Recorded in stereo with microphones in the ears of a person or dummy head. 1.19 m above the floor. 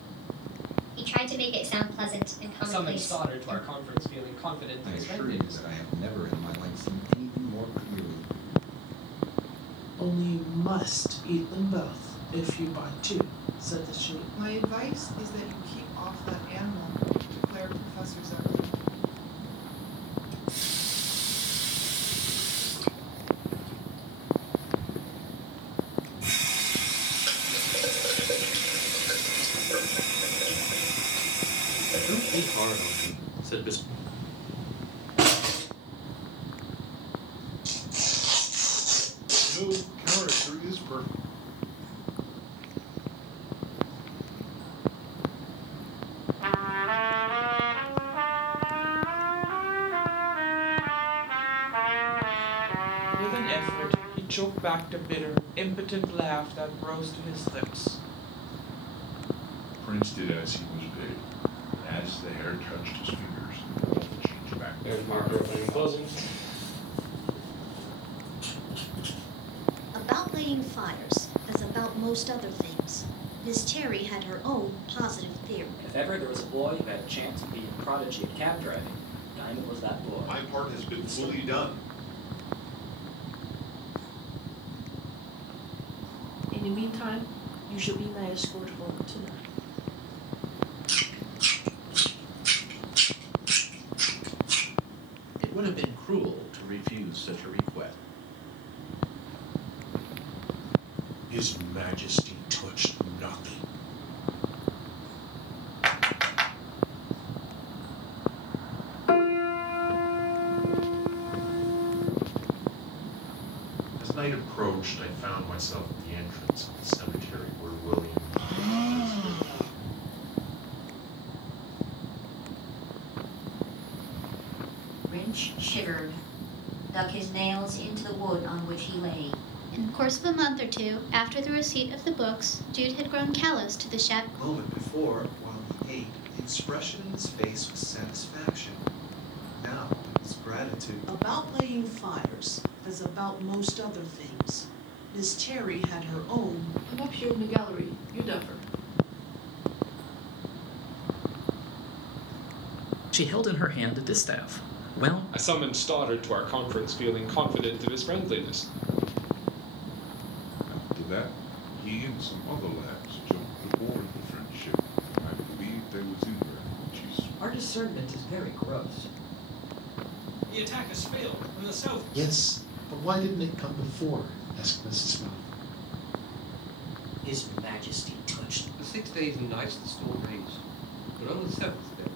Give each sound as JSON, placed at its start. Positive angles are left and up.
{"t": 1.0, "sound": "a woman speaking", "side_deg": -35, "distance_m": 3.0}
{"t": 2.6, "sound": "a man speaking", "side_deg": -15, "distance_m": 2.5}
{"t": 4.8, "sound": "a man speaking", "side_deg": -50, "distance_m": 0.9}
{"t": 10.0, "sound": "a woman speaking", "side_deg": 15, "distance_m": 1.3}
{"t": 14.3, "sound": "a woman speaking", "side_deg": -65, "distance_m": 1.5}
{"t": 20.3, "sound": "a running tap", "side_deg": -75, "distance_m": 2.0}
{"t": 26.2, "sound": "a running tap", "side_deg": -25, "distance_m": 0.9}
{"t": 32.1, "sound": "a man speaking", "side_deg": 50, "distance_m": 0.7}
{"t": 33.9, "sound": "a pop", "side_deg": -30, "distance_m": 0.8}
{"t": 37.6, "sound": "tearing paper", "side_deg": -25, "distance_m": 0.7}
{"t": 39.5, "sound": "a man speaking", "side_deg": -15, "distance_m": 0.8}
{"t": 46.4, "sound": "a trumpet", "side_deg": -25, "distance_m": 1.0}
{"t": 53.2, "sound": "a woman speaking", "side_deg": 5, "distance_m": 1.0}
{"t": 59.7, "sound": "a man speaking", "side_deg": 15, "distance_m": 1.3}
{"t": 64.8, "sound": "writing", "side_deg": 30, "distance_m": 1.1}
{"t": 69.9, "sound": "a woman speaking", "side_deg": -50, "distance_m": 1.1}
{"t": 75.8, "sound": "a man speaking", "side_deg": -35, "distance_m": 2.5}
{"t": 80.2, "sound": "a man speaking", "side_deg": 45, "distance_m": 1.6}
{"t": 86.5, "sound": "a woman speaking", "side_deg": -5, "distance_m": 1.0}
{"t": 90.9, "sound": "chewing", "side_deg": -55, "distance_m": 1.6}
{"t": 95.4, "sound": "a man speaking", "side_deg": -75, "distance_m": 1.6}
{"t": 101.3, "sound": "a man speaking", "side_deg": -65, "distance_m": 1.8}
{"t": 105.8, "sound": "a clap", "side_deg": 0, "distance_m": 1.3}
{"t": 109.1, "sound": "a piano", "side_deg": 75, "distance_m": 0.9}
{"t": 114.0, "sound": "a man speaking", "side_deg": 10, "distance_m": 1.8}
{"t": 118.3, "sound": "a blender", "side_deg": -80, "distance_m": 1.6}
{"t": 125.0, "sound": "a woman speaking", "side_deg": 20, "distance_m": 2.0}
{"t": 129.7, "sound": "a woman speaking", "side_deg": -60, "distance_m": 0.8}
{"t": 134.3, "sound": "a man speaking", "side_deg": 60, "distance_m": 1.7}
{"t": 141.1, "sound": "a woman speaking", "side_deg": -70, "distance_m": 1.6}
{"t": 146.9, "sound": "a woman speaking", "side_deg": 10, "distance_m": 1.7}
{"t": 153.1, "sound": "a man speaking", "side_deg": 60, "distance_m": 0.5}
{"t": 155.3, "sound": "a man speaking", "side_deg": -30, "distance_m": 0.7}
{"t": 160.7, "sound": "a man speaking", "side_deg": 50, "distance_m": 0.5}
{"t": 167.4, "sound": "a man speaking", "side_deg": 35, "distance_m": 1.2}
{"t": 170.5, "sound": "a man speaking", "side_deg": -80, "distance_m": 2.5}
{"t": 172.1, "sound": "a man speaking", "side_deg": 0, "distance_m": 0.9}
{"t": 177.2, "sound": "a man speaking", "side_deg": -55, "distance_m": 2.0}
{"t": 178.8, "sound": "a man speaking", "side_deg": -40, "distance_m": 1.6}